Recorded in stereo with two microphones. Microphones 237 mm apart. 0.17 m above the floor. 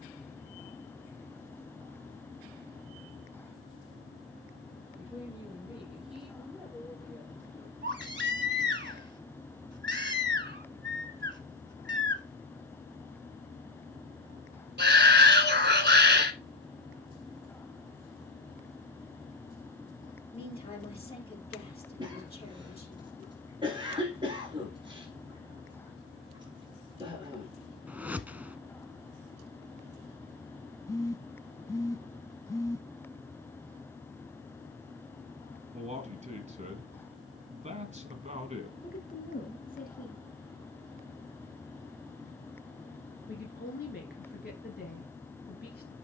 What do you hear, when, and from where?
5.0 s a woman speaking: 10° right (ahead or behind), 7 m; by 7.7 s 10° left (ahead or behind), 6.5 m
7.8 s a baby crying: 50° right (ahead or behind), 1.0 m
14.8 s a shout: 50° right (ahead or behind), 1.6 m
20.3 s a woman speaking: 25° left (ahead or behind), 4 m
22.0 s a cough: 20° right (ahead or behind), 2.5 m
27.9 s a whoosh: 5° right (ahead or behind), 0.7 m
30.9 s a phone buzzing: 15° left (ahead or behind), 0.5 m
35.7 s a man speaking: 30° right (ahead or behind), 1.5 m
38.8 s a woman speaking: 40° left (ahead or behind), 1.6 m
43.3 s a woman speaking: 45° left (ahead or behind), 1.8 m